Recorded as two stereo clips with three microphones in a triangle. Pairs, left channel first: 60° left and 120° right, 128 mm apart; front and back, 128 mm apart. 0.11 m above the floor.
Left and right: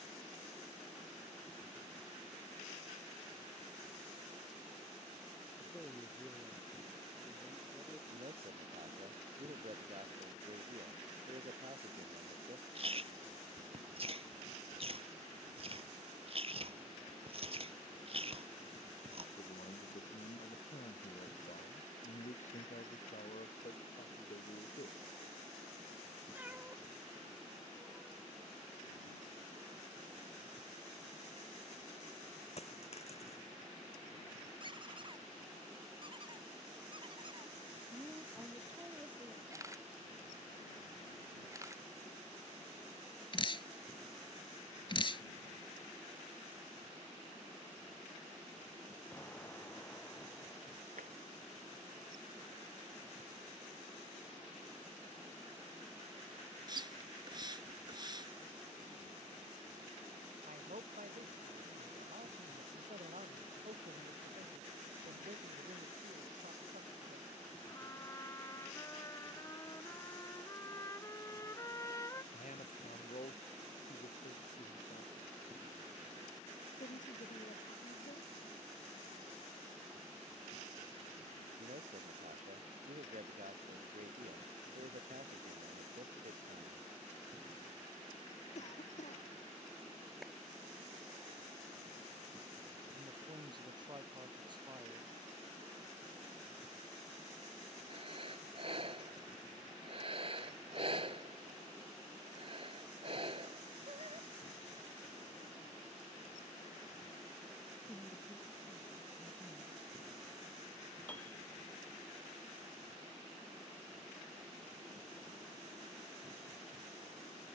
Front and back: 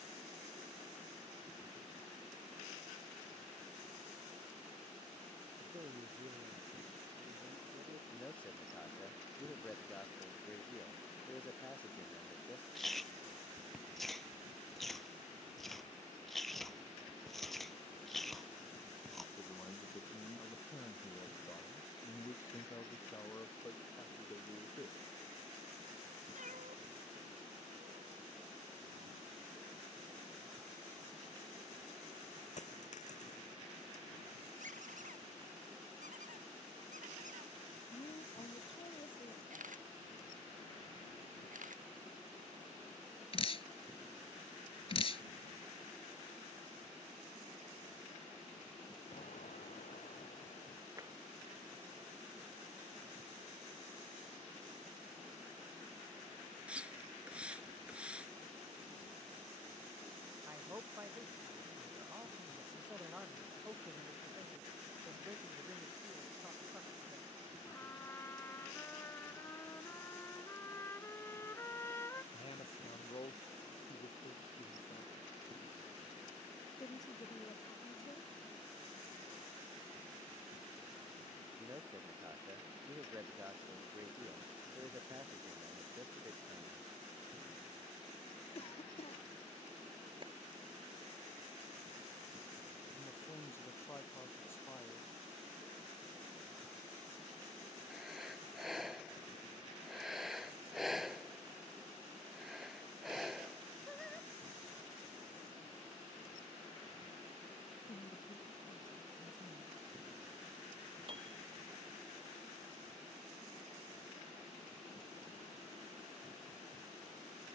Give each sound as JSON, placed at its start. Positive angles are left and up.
{"t": 5.6, "sound": "a man speaking", "azimuth_deg": 135}
{"t": 8.1, "sound": "a man speaking", "azimuth_deg": -80}
{"t": 12.8, "sound": "chewing", "azimuth_deg": -90}
{"t": 19.4, "sound": "a man speaking", "azimuth_deg": 65}
{"t": 26.3, "sound": "a cat meowing", "azimuth_deg": 165}
{"t": 32.6, "sound": "a dropped coin", "azimuth_deg": 25}
{"t": 34.6, "sound": "a squeak", "azimuth_deg": -170}
{"t": 37.9, "sound": "a woman speaking", "azimuth_deg": -45}
{"t": 39.5, "sound": "a camera shutter", "azimuth_deg": 175}
{"t": 43.3, "sound": "dripping", "azimuth_deg": 25}
{"t": 49.1, "sound": "an explosion", "azimuth_deg": -15}
{"t": 51.0, "sound": "tapping", "azimuth_deg": -115}
{"t": 56.7, "sound": "a splash", "azimuth_deg": -105}
{"t": 60.5, "sound": "a man speaking", "azimuth_deg": -110}
{"t": 62.8, "sound": "a man speaking", "azimuth_deg": -100}
{"t": 67.7, "sound": "a trumpet", "azimuth_deg": 40}
{"t": 72.3, "sound": "a man speaking", "azimuth_deg": 45}
{"t": 76.8, "sound": "a woman speaking", "azimuth_deg": 60}
{"t": 81.6, "sound": "a man speaking", "azimuth_deg": -110}
{"t": 88.5, "sound": "a cough", "azimuth_deg": 40}
{"t": 90.2, "sound": "a clap", "azimuth_deg": 150}
{"t": 92.9, "sound": "a man speaking", "azimuth_deg": -70}
{"t": 97.9, "sound": "breathing", "azimuth_deg": -95}
{"t": 103.9, "sound": "singing", "azimuth_deg": -85}
{"t": 107.9, "sound": "a woman speaking", "azimuth_deg": -10}
{"t": 111.1, "sound": "a piano", "azimuth_deg": 135}